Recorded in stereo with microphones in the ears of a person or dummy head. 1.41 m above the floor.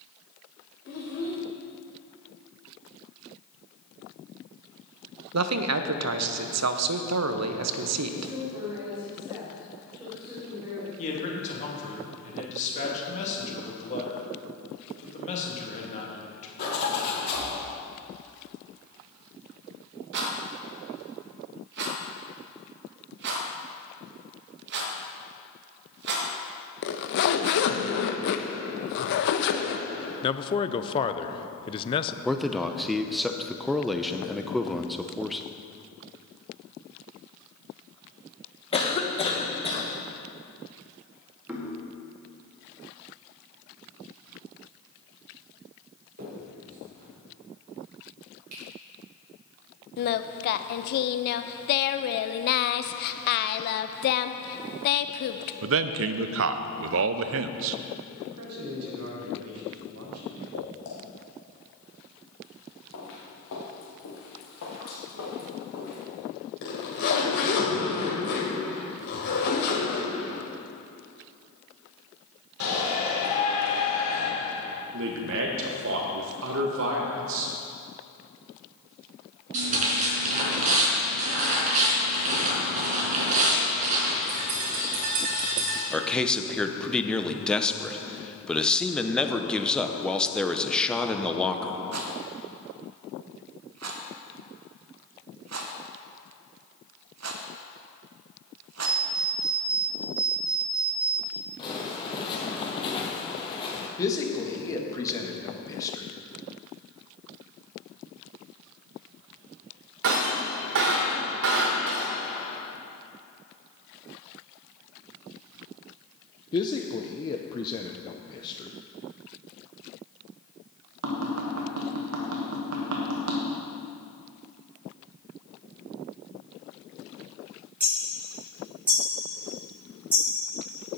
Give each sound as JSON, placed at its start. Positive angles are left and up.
{"t": 0.8, "sound": "a child speaking", "side_deg": 60, "distance_m": 3.0}
{"t": 5.3, "sound": "a man speaking", "side_deg": -85, "distance_m": 0.8}
{"t": 8.2, "sound": "a woman speaking", "side_deg": -10, "distance_m": 2.5}
{"t": 11.0, "sound": "a man speaking", "side_deg": 35, "distance_m": 2.5}
{"t": 16.6, "sound": "a zipper", "side_deg": 55, "distance_m": 3.5}
{"t": 20.1, "sound": "a rattle", "side_deg": -60, "distance_m": 1.8}
{"t": 26.8, "sound": "a zipper", "side_deg": 60, "distance_m": 0.8}
{"t": 30.2, "sound": "a man speaking", "side_deg": 25, "distance_m": 0.6}
{"t": 32.2, "sound": "a man speaking", "side_deg": 0, "distance_m": 0.5}
{"t": 38.7, "sound": "a cough", "side_deg": 30, "distance_m": 1.6}
{"t": 41.5, "sound": "knocking", "side_deg": -5, "distance_m": 1.8}
{"t": 46.2, "sound": "a finger snap", "side_deg": -45, "distance_m": 4.5}
{"t": 50.0, "sound": "singing", "side_deg": 50, "distance_m": 0.5}
{"t": 55.6, "sound": "a man speaking", "side_deg": -65, "distance_m": 0.5}
{"t": 58.2, "sound": "a man speaking", "side_deg": -85, "distance_m": 3.5}
{"t": 60.5, "sound": "footsteps", "side_deg": 60, "distance_m": 3.0}
{"t": 66.6, "sound": "a zipper", "side_deg": 65, "distance_m": 3.0}
{"t": 72.6, "sound": "a shout", "side_deg": 80, "distance_m": 3.5}
{"t": 74.9, "sound": "a man speaking", "side_deg": -70, "distance_m": 1.2}
{"t": 79.5, "sound": "tearing paper", "side_deg": -40, "distance_m": 4.0}
{"t": 84.2, "sound": "a bird", "side_deg": -40, "distance_m": 2.5}
{"t": 85.9, "sound": "a man speaking", "side_deg": 5, "distance_m": 0.7}
{"t": 91.9, "sound": "a rattle", "side_deg": -75, "distance_m": 1.2}
{"t": 98.8, "sound": "an alarm clock", "side_deg": -50, "distance_m": 4.0}
{"t": 101.6, "sound": "footsteps", "side_deg": 25, "distance_m": 3.0}
{"t": 104.0, "sound": "a man speaking", "side_deg": 15, "distance_m": 1.5}
{"t": 110.0, "sound": "breaking glass", "side_deg": -65, "distance_m": 2.0}
{"t": 116.5, "sound": "a man speaking", "side_deg": 20, "distance_m": 0.5}
{"t": 121.0, "sound": "tapping", "side_deg": -75, "distance_m": 1.6}
{"t": 127.8, "sound": "hammering", "side_deg": -5, "distance_m": 2.0}